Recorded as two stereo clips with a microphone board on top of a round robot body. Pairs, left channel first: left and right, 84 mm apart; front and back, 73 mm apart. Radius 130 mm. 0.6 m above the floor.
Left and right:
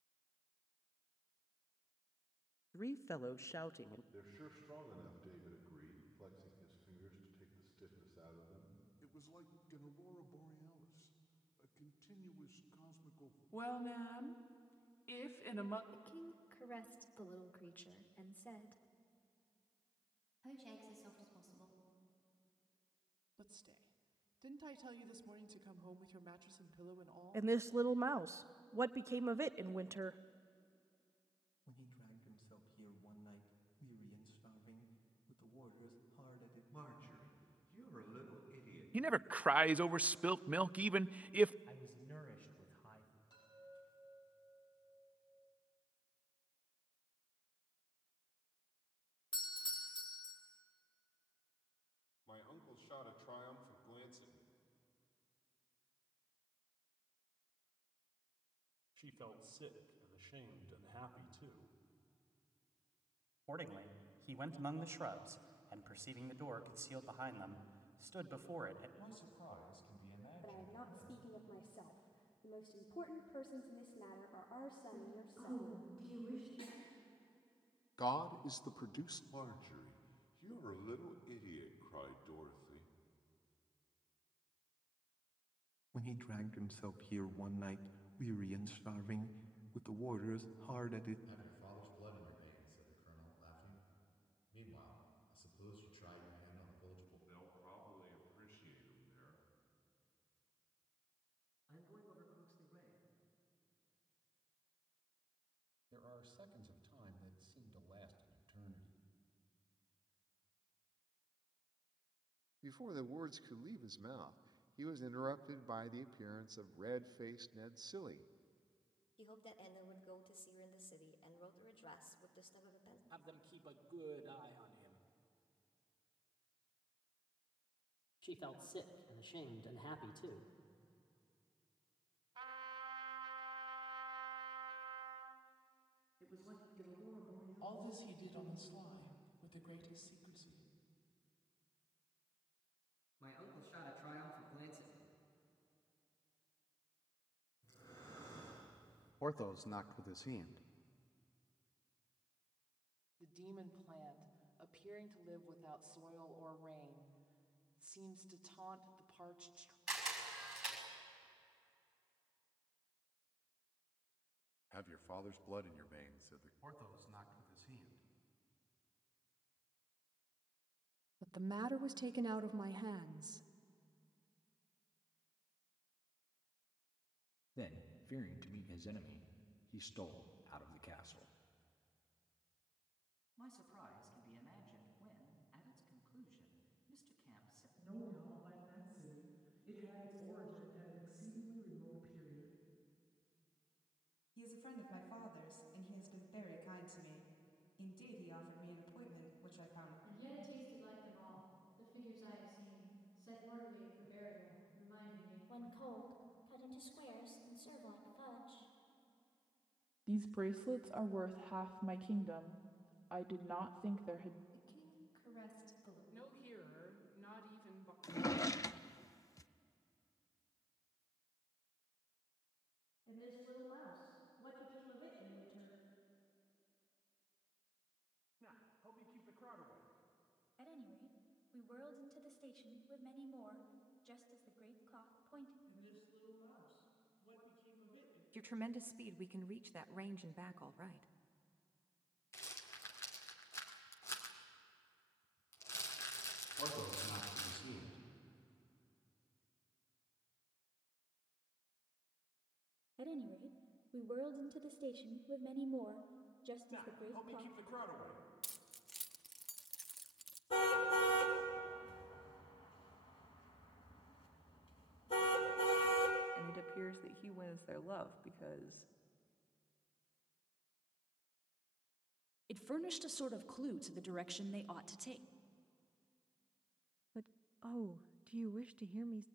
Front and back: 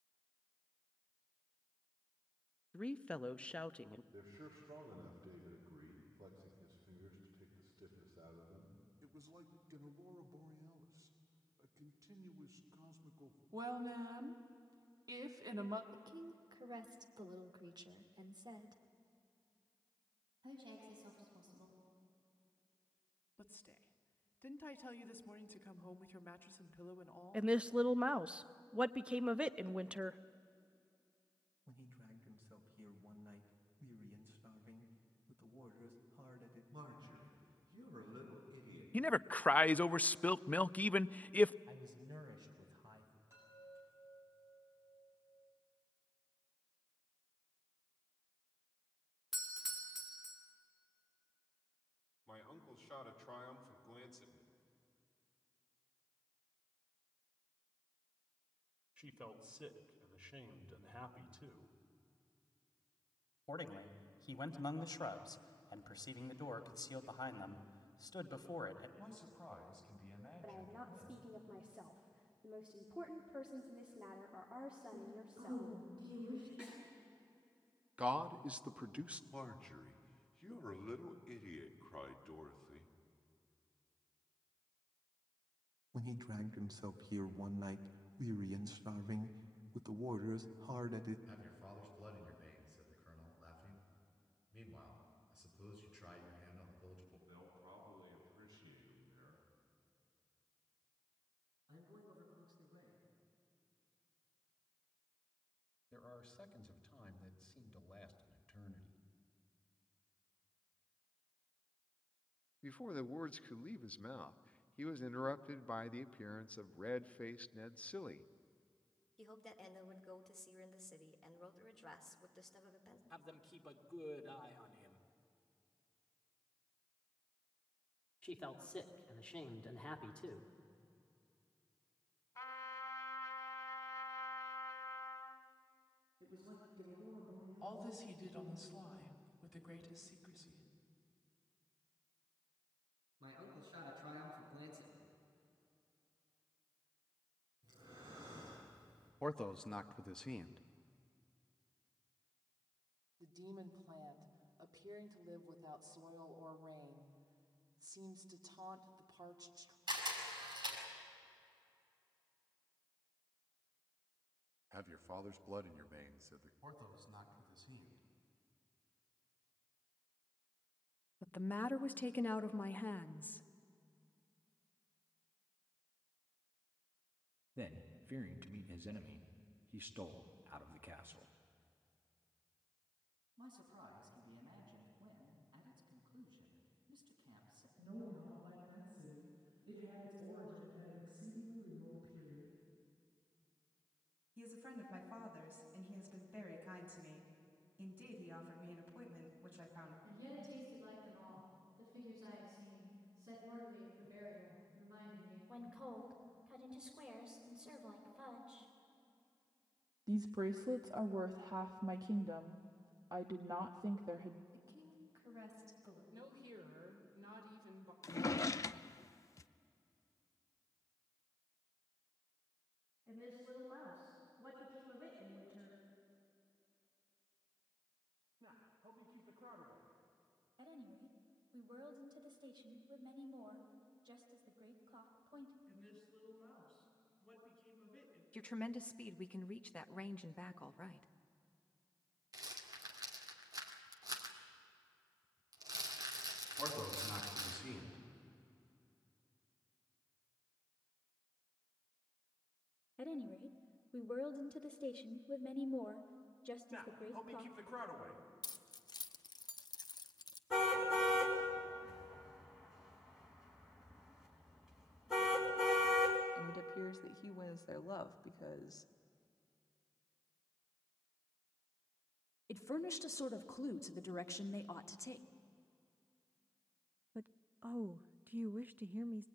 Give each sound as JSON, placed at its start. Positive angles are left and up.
{"t": 2.7, "sound": "a woman speaking", "azimuth_deg": 65, "distance_m": 0.8}
{"t": 4.1, "sound": "a man speaking", "azimuth_deg": 180, "distance_m": 3.5}
{"t": 9.0, "sound": "a man speaking", "azimuth_deg": 140, "distance_m": 2.0}
{"t": 13.5, "sound": "a woman speaking", "azimuth_deg": 150, "distance_m": 1.6}
{"t": 15.9, "sound": "a woman speaking", "azimuth_deg": 160, "distance_m": 2.0}
{"t": 20.4, "sound": "a woman speaking", "azimuth_deg": 180, "distance_m": 5.0}
{"t": 23.4, "sound": "a woman speaking", "azimuth_deg": -65, "distance_m": 1.5}
{"t": 27.3, "sound": "a woman speaking", "azimuth_deg": -115, "distance_m": 0.7}
{"t": 31.7, "sound": "a man speaking", "azimuth_deg": 115, "distance_m": 3.5}
{"t": 36.7, "sound": "a man speaking", "azimuth_deg": 160, "distance_m": 6.0}
{"t": 38.9, "sound": "a man speaking", "azimuth_deg": -40, "distance_m": 0.6}
{"t": 41.7, "sound": "a man speaking", "azimuth_deg": 165, "distance_m": 3.5}
{"t": 43.3, "sound": "a chime", "azimuth_deg": 125, "distance_m": 7.0}
{"t": 49.3, "sound": "a doorbell", "azimuth_deg": 95, "distance_m": 3.5}
{"t": 52.3, "sound": "a man speaking", "azimuth_deg": 85, "distance_m": 2.5}
{"t": 59.0, "sound": "a man speaking", "azimuth_deg": -110, "distance_m": 2.0}
{"t": 63.5, "sound": "a man speaking", "azimuth_deg": -35, "distance_m": 1.5}
{"t": 69.0, "sound": "a man speaking", "azimuth_deg": 85, "distance_m": 6.0}
{"t": 70.4, "sound": "a woman speaking", "azimuth_deg": 105, "distance_m": 2.0}
{"t": 74.9, "sound": "a woman speaking", "azimuth_deg": 180, "distance_m": 7.5}
{"t": 76.6, "sound": "a snare drum", "azimuth_deg": 100, "distance_m": 8.5}
{"t": 78.0, "sound": "a man speaking", "azimuth_deg": 110, "distance_m": 1.1}
{"t": 79.3, "sound": "a man speaking", "azimuth_deg": 80, "distance_m": 2.0}
{"t": 85.9, "sound": "a man speaking", "azimuth_deg": 160, "distance_m": 1.4}
{"t": 91.3, "sound": "a man speaking", "azimuth_deg": 95, "distance_m": 7.5}
{"t": 97.3, "sound": "a man speaking", "azimuth_deg": 155, "distance_m": 6.5}
{"t": 101.7, "sound": "a man speaking", "azimuth_deg": 160, "distance_m": 8.5}
{"t": 105.9, "sound": "a man speaking", "azimuth_deg": -80, "distance_m": 2.0}
{"t": 112.6, "sound": "a man speaking", "azimuth_deg": -70, "distance_m": 0.9}
{"t": 119.2, "sound": "a woman speaking", "azimuth_deg": 85, "distance_m": 2.0}
{"t": 123.1, "sound": "a man speaking", "azimuth_deg": -90, "distance_m": 1.9}
{"t": 128.2, "sound": "a man speaking", "azimuth_deg": 75, "distance_m": 2.5}
{"t": 132.3, "sound": "a trumpet", "azimuth_deg": -55, "distance_m": 1.9}
{"t": 136.2, "sound": "a man speaking", "azimuth_deg": 175, "distance_m": 7.0}
{"t": 137.6, "sound": "a woman speaking", "azimuth_deg": 90, "distance_m": 4.0}
{"t": 143.2, "sound": "a man speaking", "azimuth_deg": 150, "distance_m": 8.5}
{"t": 147.6, "sound": "breathing", "azimuth_deg": 145, "distance_m": 7.0}
{"t": 149.2, "sound": "a man speaking", "azimuth_deg": 75, "distance_m": 0.8}
{"t": 153.2, "sound": "a woman speaking", "azimuth_deg": -165, "distance_m": 2.5}
{"t": 159.9, "sound": "a camera shutter", "azimuth_deg": -175, "distance_m": 5.5}
{"t": 164.7, "sound": "a man speaking", "azimuth_deg": 145, "distance_m": 1.3}
{"t": 166.6, "sound": "a man speaking", "azimuth_deg": -160, "distance_m": 4.5}
{"t": 171.2, "sound": "a woman speaking", "azimuth_deg": -65, "distance_m": 1.0}
{"t": 177.6, "sound": "a man speaking", "azimuth_deg": 125, "distance_m": 1.3}
{"t": 183.4, "sound": "a man speaking", "azimuth_deg": 175, "distance_m": 5.5}
{"t": 187.8, "sound": "a woman speaking", "azimuth_deg": -175, "distance_m": 7.0}
{"t": 194.4, "sound": "a woman speaking", "azimuth_deg": 110, "distance_m": 6.0}
{"t": 200.0, "sound": "a woman speaking", "azimuth_deg": 135, "distance_m": 9.5}
{"t": 205.5, "sound": "a woman speaking", "azimuth_deg": 100, "distance_m": 3.5}
{"t": 210.1, "sound": "a woman speaking", "azimuth_deg": -165, "distance_m": 1.1}
{"t": 214.5, "sound": "a woman speaking", "azimuth_deg": 130, "distance_m": 5.5}
{"t": 216.1, "sound": "a woman speaking", "azimuth_deg": 160, "distance_m": 3.5}
{"t": 218.0, "sound": "a drawer", "azimuth_deg": 40, "distance_m": 0.6}
{"t": 223.1, "sound": "a woman speaking", "azimuth_deg": 110, "distance_m": 6.0}
{"t": 228.4, "sound": "a man speaking", "azimuth_deg": 175, "distance_m": 3.5}
{"t": 230.6, "sound": "a woman speaking", "azimuth_deg": 175, "distance_m": 4.0}
{"t": 235.7, "sound": "a woman speaking", "azimuth_deg": 85, "distance_m": 8.5}
{"t": 238.3, "sound": "a woman speaking", "azimuth_deg": -55, "distance_m": 1.1}
{"t": 242.3, "sound": "a rattle", "azimuth_deg": 145, "distance_m": 2.0}
{"t": 246.6, "sound": "a man speaking", "azimuth_deg": 95, "distance_m": 6.0}
{"t": 253.0, "sound": "a woman speaking", "azimuth_deg": -70, "distance_m": 1.7}
{"t": 256.7, "sound": "a man speaking", "azimuth_deg": 95, "distance_m": 4.0}
{"t": 258.4, "sound": "keys jangling", "azimuth_deg": 0, "distance_m": 1.0}
{"t": 260.5, "sound": "a car horn", "azimuth_deg": 95, "distance_m": 3.5}
{"t": 266.4, "sound": "a woman speaking", "azimuth_deg": 20, "distance_m": 1.1}
{"t": 272.5, "sound": "a woman speaking", "azimuth_deg": -5, "distance_m": 1.4}
{"t": 277.1, "sound": "a woman speaking", "azimuth_deg": -150, "distance_m": 0.6}